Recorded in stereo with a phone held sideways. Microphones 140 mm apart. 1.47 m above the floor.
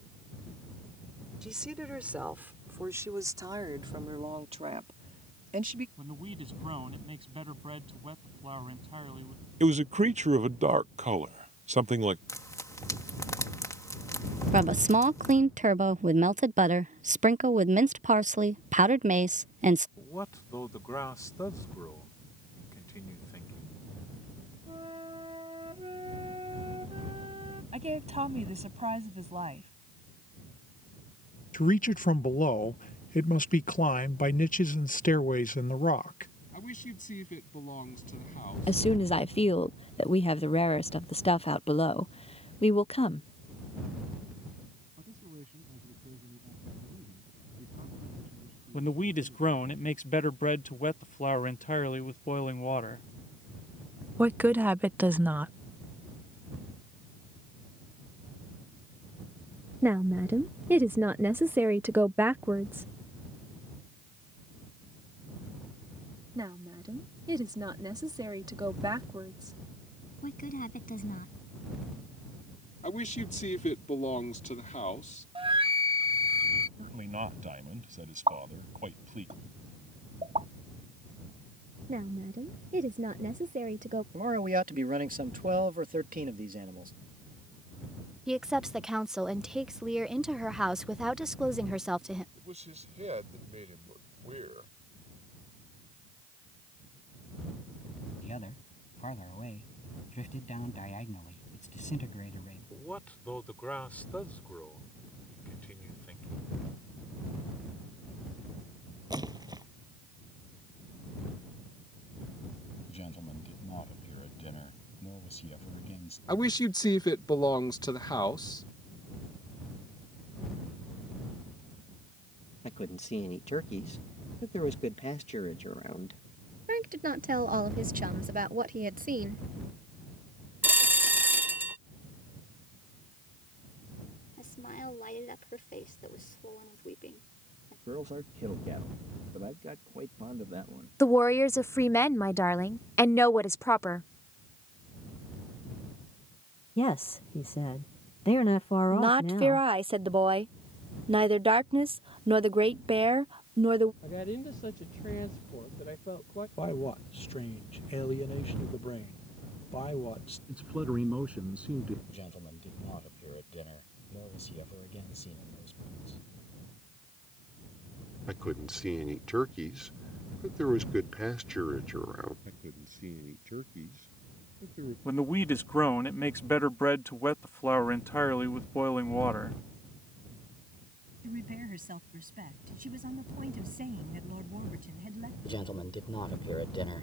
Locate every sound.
1.4 s a woman speaking: 5° right (ahead or behind); by 5.9 s 80° right
6.0 s a man speaking: 40° right (ahead or behind)
9.6 s a man speaking: 55° right (ahead or behind)
12.3 s frying: 20° left (ahead or behind)
14.5 s a woman speaking: 65° right (ahead or behind)
20.0 s a man speaking: 20° left (ahead or behind)
24.7 s a flute: 45° right (ahead or behind)
27.7 s a woman speaking: 50° right (ahead or behind)
31.5 s a man speaking: 75° left (ahead or behind)
36.5 s a man speaking: 70° left (ahead or behind)
38.7 s a woman speaking: 45° left (ahead or behind)
45.0 s a man speaking: 60° right (ahead or behind)
48.7 s a man speaking: 65° left (ahead or behind)
54.2 s a woman speaking: 15° right (ahead or behind)
59.8 s a woman speaking: 15° right (ahead or behind)
66.3 s a woman speaking: 30° right (ahead or behind)
70.2 s a woman speaking: 75° left (ahead or behind)
72.8 s a man speaking: 60° left (ahead or behind)
75.3 s a flute: 40° right (ahead or behind)
76.8 s a man speaking: 65° right (ahead or behind)
78.3 s a pop: 65° right (ahead or behind)
81.9 s a woman speaking: 65° right (ahead or behind)
84.1 s a man speaking: 80° right
88.3 s a woman speaking: 5° right (ahead or behind)
92.3 s a man speaking: 55° right (ahead or behind)
98.2 s a man speaking: 60° left (ahead or behind)
102.7 s a man speaking: 10° left (ahead or behind)
109.1 s a splash: 30° right (ahead or behind)
112.9 s a man speaking: 45° left (ahead or behind)
116.3 s a man speaking: 30° left (ahead or behind)
122.6 s a man speaking: 55° left (ahead or behind)
126.7 s a woman speaking: 85° right
130.6 s a bell: 15° right (ahead or behind)
134.4 s a woman speaking: 80° left
137.9 s a man speaking: 55° right (ahead or behind)
141.0 s a woman speaking: 20° left (ahead or behind)
146.8 s a woman speaking: 40° left (ahead or behind)
148.9 s a woman speaking: 40° right (ahead or behind)
154.0 s a woman speaking: 65° left (ahead or behind)
156.6 s a man speaking: 45° left (ahead or behind)
160.5 s a man speaking: 10° right (ahead or behind)
162.1 s a man speaking: 50° left (ahead or behind)
168.3 s a man speaking: 5° right (ahead or behind)
172.4 s a man speaking: 70° right (ahead or behind)
175.1 s a man speaking: 15° left (ahead or behind)
181.2 s a woman speaking: 85° right
185.4 s a man speaking: 35° left (ahead or behind)